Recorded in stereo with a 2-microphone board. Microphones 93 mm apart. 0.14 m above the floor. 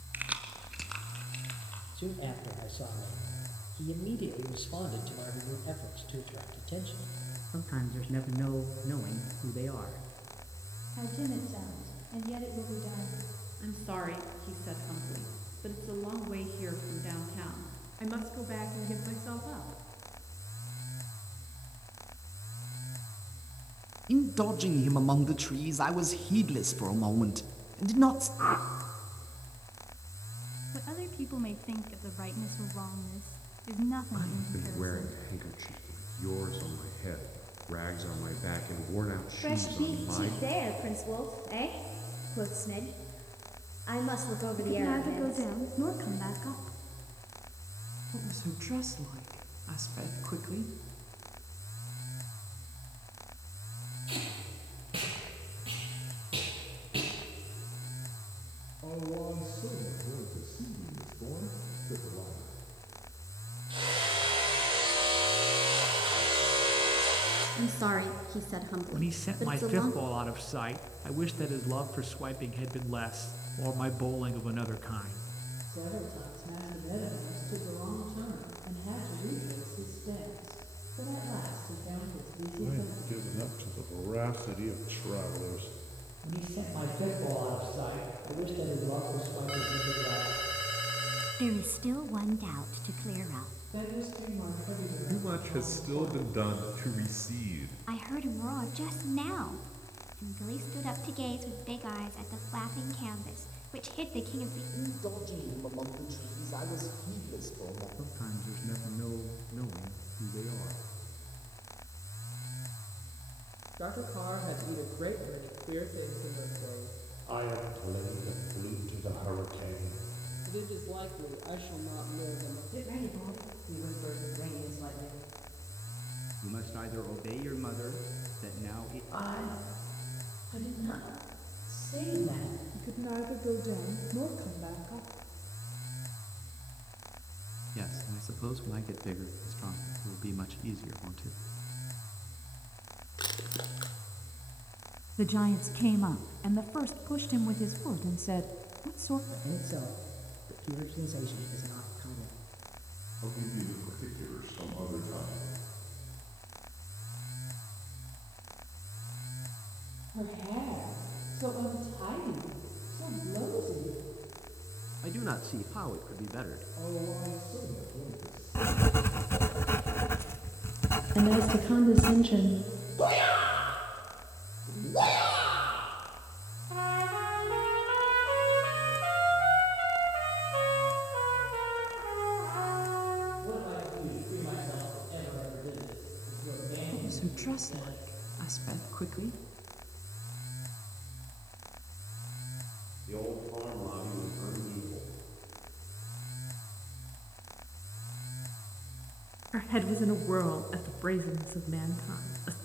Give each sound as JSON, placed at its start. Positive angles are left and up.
{"t": 0.1, "sound": "keys jangling", "side_deg": -20, "distance_m": 1.7}
{"t": 1.9, "sound": "a man speaking", "side_deg": 65, "distance_m": 3.0}
{"t": 7.5, "sound": "a man speaking", "side_deg": 20, "distance_m": 2.0}
{"t": 11.0, "sound": "a woman speaking", "side_deg": -10, "distance_m": 6.5}
{"t": 13.6, "sound": "a woman speaking", "side_deg": -15, "distance_m": 4.0}
{"t": 18.0, "sound": "a woman speaking", "side_deg": -5, "distance_m": 2.5}
{"t": 24.1, "sound": "a man speaking", "side_deg": 0, "distance_m": 1.0}
{"t": 28.4, "sound": "a whoosh", "side_deg": 20, "distance_m": 1.3}
{"t": 30.7, "sound": "a woman speaking", "side_deg": 20, "distance_m": 1.1}
{"t": 34.1, "sound": "a man speaking", "side_deg": 45, "distance_m": 2.5}
{"t": 39.4, "sound": "a woman speaking", "side_deg": 30, "distance_m": 3.5}
{"t": 44.6, "sound": "a woman speaking", "side_deg": 25, "distance_m": 2.5}
{"t": 48.1, "sound": "a woman speaking", "side_deg": -30, "distance_m": 1.8}
{"t": 54.1, "sound": "tape being pulled", "side_deg": -80, "distance_m": 7.5}
{"t": 58.8, "sound": "a man speaking", "side_deg": 50, "distance_m": 3.5}
{"t": 63.7, "sound": "hammering", "side_deg": -65, "distance_m": 4.0}
{"t": 67.6, "sound": "a woman speaking", "side_deg": -45, "distance_m": 1.9}
{"t": 68.9, "sound": "a man speaking", "side_deg": 0, "distance_m": 1.4}
{"t": 75.7, "sound": "a woman speaking", "side_deg": -70, "distance_m": 6.5}
{"t": 82.6, "sound": "a man speaking", "side_deg": -25, "distance_m": 3.0}
{"t": 86.2, "sound": "a man speaking", "side_deg": -75, "distance_m": 7.5}
{"t": 89.5, "sound": "a ringtone", "side_deg": -10, "distance_m": 7.0}
{"t": 91.4, "sound": "a woman speaking", "side_deg": -20, "distance_m": 1.0}
{"t": 93.7, "sound": "a woman speaking", "side_deg": -75, "distance_m": 8.5}
{"t": 95.1, "sound": "a man speaking", "side_deg": -25, "distance_m": 2.5}
{"t": 97.9, "sound": "a woman speaking", "side_deg": 10, "distance_m": 1.4}
{"t": 104.7, "sound": "a man speaking", "side_deg": 45, "distance_m": 5.5}
{"t": 108.0, "sound": "a man speaking", "side_deg": 20, "distance_m": 1.9}
{"t": 113.8, "sound": "a woman speaking", "side_deg": -60, "distance_m": 3.0}
{"t": 117.3, "sound": "a man speaking", "side_deg": -60, "distance_m": 5.0}
{"t": 120.5, "sound": "a woman speaking", "side_deg": -70, "distance_m": 3.5}
{"t": 122.7, "sound": "a man speaking", "side_deg": 30, "distance_m": 7.0}
{"t": 126.4, "sound": "a man speaking", "side_deg": -15, "distance_m": 1.6}
{"t": 129.1, "sound": "a woman speaking", "side_deg": 45, "distance_m": 8.5}
{"t": 132.7, "sound": "a woman speaking", "side_deg": -40, "distance_m": 3.5}
{"t": 137.8, "sound": "a man speaking", "side_deg": -5, "distance_m": 1.3}
{"t": 143.2, "sound": "crushing", "side_deg": 55, "distance_m": 0.8}
{"t": 145.2, "sound": "a woman speaking", "side_deg": 25, "distance_m": 1.1}
{"t": 149.3, "sound": "a man speaking", "side_deg": -55, "distance_m": 2.5}
{"t": 153.2, "sound": "a man speaking", "side_deg": -35, "distance_m": 5.0}
{"t": 160.1, "sound": "a woman speaking", "side_deg": -75, "distance_m": 8.0}
{"t": 165.0, "sound": "a man speaking", "side_deg": -15, "distance_m": 1.3}
{"t": 166.8, "sound": "a man speaking", "side_deg": 15, "distance_m": 5.0}
{"t": 168.6, "sound": "writing", "side_deg": 25, "distance_m": 0.7}
{"t": 171.2, "sound": "a woman speaking", "side_deg": -10, "distance_m": 4.0}
{"t": 173.0, "sound": "a shout", "side_deg": 55, "distance_m": 3.0}
{"t": 176.7, "sound": "a trumpet", "side_deg": -80, "distance_m": 6.5}
{"t": 183.4, "sound": "a man speaking", "side_deg": -75, "distance_m": 10.0}
{"t": 186.9, "sound": "a woman speaking", "side_deg": 35, "distance_m": 1.6}
{"t": 193.1, "sound": "a man speaking", "side_deg": -25, "distance_m": 10.0}
{"t": 199.5, "sound": "a woman speaking", "side_deg": 20, "distance_m": 1.8}